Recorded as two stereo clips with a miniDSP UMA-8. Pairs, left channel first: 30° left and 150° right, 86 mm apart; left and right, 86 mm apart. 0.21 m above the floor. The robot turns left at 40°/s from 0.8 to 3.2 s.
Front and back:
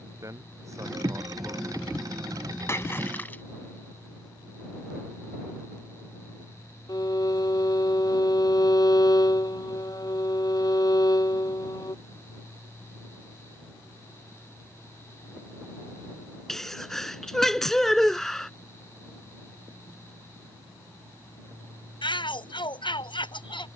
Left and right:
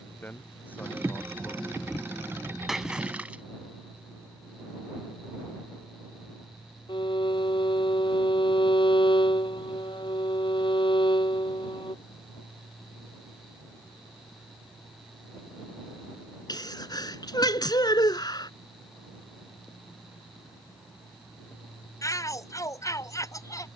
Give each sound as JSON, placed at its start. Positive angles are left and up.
{"t": 0.2, "sound": "a man speaking", "azimuth_deg": 160}
{"t": 2.7, "sound": "a splash", "azimuth_deg": -5}
{"t": 6.9, "sound": "a violin", "azimuth_deg": 70}
{"t": 16.5, "sound": "a sneeze", "azimuth_deg": 115}
{"t": 22.0, "sound": "a shout", "azimuth_deg": 40}